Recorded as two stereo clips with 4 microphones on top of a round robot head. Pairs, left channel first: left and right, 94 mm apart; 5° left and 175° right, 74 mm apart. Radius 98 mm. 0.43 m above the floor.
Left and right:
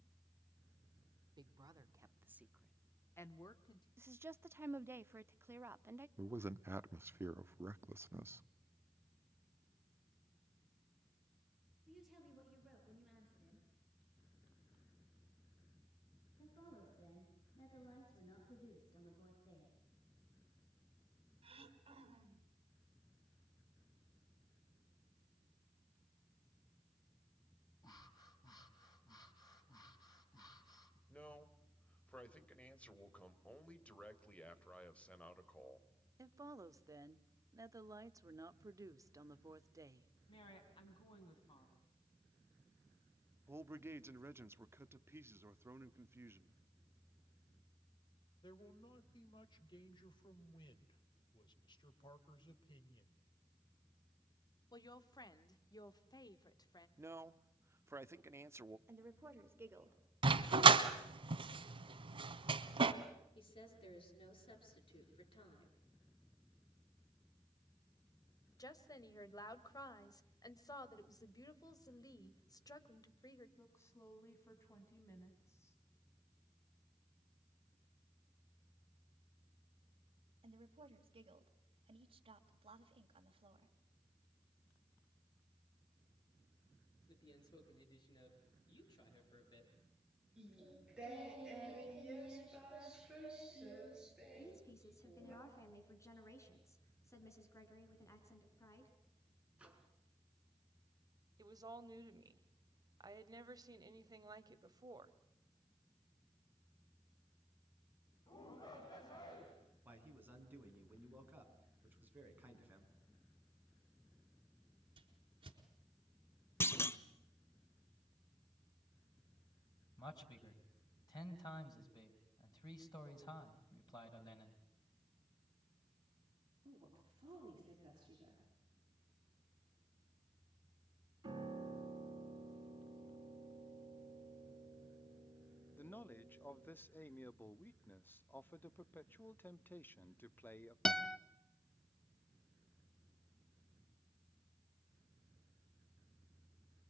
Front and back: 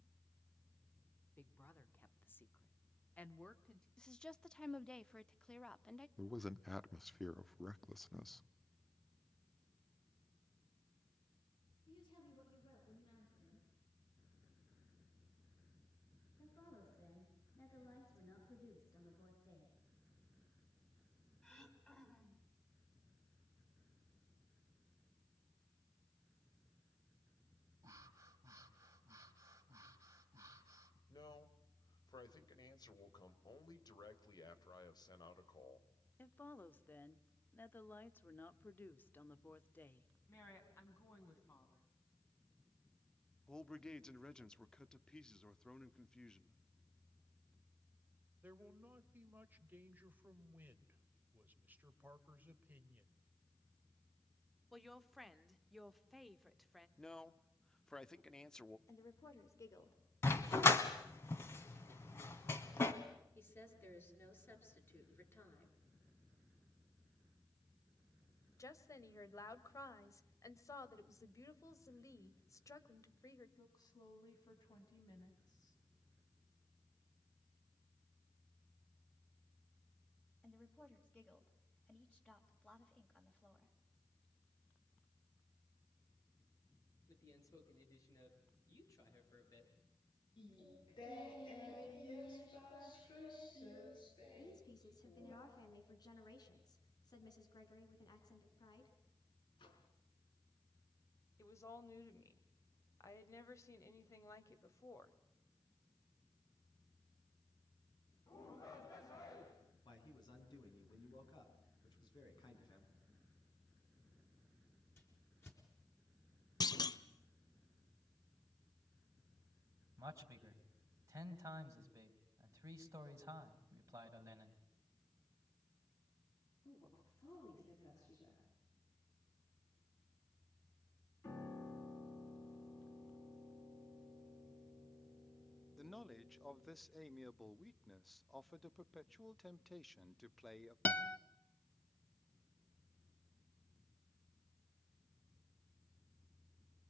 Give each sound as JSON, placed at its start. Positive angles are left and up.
{"t": 1.4, "sound": "a woman speaking", "azimuth_deg": -60, "distance_m": 1.8}
{"t": 4.0, "sound": "a woman speaking", "azimuth_deg": -65, "distance_m": 0.8}
{"t": 6.2, "sound": "a man speaking", "azimuth_deg": -80, "distance_m": 0.8}
{"t": 11.9, "sound": "a woman speaking", "azimuth_deg": 0, "distance_m": 8.5}
{"t": 16.4, "sound": "a woman speaking", "azimuth_deg": 50, "distance_m": 8.0}
{"t": 21.4, "sound": "throat clearing", "azimuth_deg": -75, "distance_m": 3.0}
{"t": 27.8, "sound": "breathing", "azimuth_deg": 140, "distance_m": 3.5}
{"t": 31.1, "sound": "a man speaking", "azimuth_deg": 15, "distance_m": 3.0}
{"t": 36.2, "sound": "a woman speaking", "azimuth_deg": -50, "distance_m": 1.3}
{"t": 40.3, "sound": "a woman speaking", "azimuth_deg": 60, "distance_m": 4.5}
{"t": 43.5, "sound": "a man speaking", "azimuth_deg": -65, "distance_m": 1.3}
{"t": 48.4, "sound": "a man speaking", "azimuth_deg": 125, "distance_m": 3.0}
{"t": 54.7, "sound": "a woman speaking", "azimuth_deg": 95, "distance_m": 1.7}
{"t": 57.0, "sound": "a man speaking", "azimuth_deg": -70, "distance_m": 1.0}
{"t": 58.9, "sound": "a woman speaking", "azimuth_deg": -30, "distance_m": 2.5}
{"t": 60.2, "sound": "a dog barking", "azimuth_deg": -55, "distance_m": 1.6}
{"t": 63.4, "sound": "a woman speaking", "azimuth_deg": 65, "distance_m": 9.5}
{"t": 68.6, "sound": "a woman speaking", "azimuth_deg": 45, "distance_m": 2.5}
{"t": 73.6, "sound": "a woman speaking", "azimuth_deg": 30, "distance_m": 4.0}
{"t": 80.4, "sound": "a woman speaking", "azimuth_deg": -70, "distance_m": 2.5}
{"t": 87.1, "sound": "a man speaking", "azimuth_deg": 45, "distance_m": 8.0}
{"t": 90.4, "sound": "singing", "azimuth_deg": -5, "distance_m": 9.5}
{"t": 94.3, "sound": "a woman speaking", "azimuth_deg": 30, "distance_m": 5.5}
{"t": 99.6, "sound": "a microwave", "azimuth_deg": -10, "distance_m": 4.0}
{"t": 101.4, "sound": "a woman speaking", "azimuth_deg": -45, "distance_m": 2.0}
{"t": 108.3, "sound": "a shout", "azimuth_deg": 45, "distance_m": 4.5}
{"t": 109.8, "sound": "a man speaking", "azimuth_deg": -20, "distance_m": 7.0}
{"t": 115.0, "sound": "a whoosh", "azimuth_deg": -55, "distance_m": 4.5}
{"t": 116.6, "sound": "a clunk", "azimuth_deg": 25, "distance_m": 1.3}
{"t": 120.0, "sound": "a man speaking", "azimuth_deg": 135, "distance_m": 3.5}
{"t": 126.7, "sound": "a woman speaking", "azimuth_deg": -45, "distance_m": 8.5}
{"t": 131.2, "sound": "a piano", "azimuth_deg": -45, "distance_m": 5.5}
{"t": 135.8, "sound": "a man speaking", "azimuth_deg": 95, "distance_m": 0.8}
{"t": 140.8, "sound": "a guitar", "azimuth_deg": 20, "distance_m": 1.4}